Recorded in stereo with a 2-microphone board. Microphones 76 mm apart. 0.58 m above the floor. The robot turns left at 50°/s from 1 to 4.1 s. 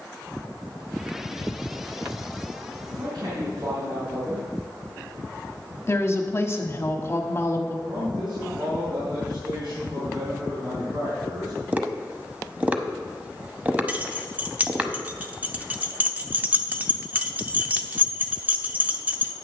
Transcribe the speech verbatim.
Why can't you fly down, Mother? There is a place in hell called Malapoko. Won't this involve that legislation for the benefit of manufacturers?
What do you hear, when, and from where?
3.0 s a man speaking: 65° right, 3 m; by 4.5 s 120° right, 3 m
5.9 s a woman speaking: 35° left (ahead or behind), 1.1 m
7.9 s a man speaking: 65° right (ahead or behind), 4 m
11.7 s tapping: 20° right (ahead or behind), 0.8 m
13.9 s keys jangling: 20° right (ahead or behind), 0.7 m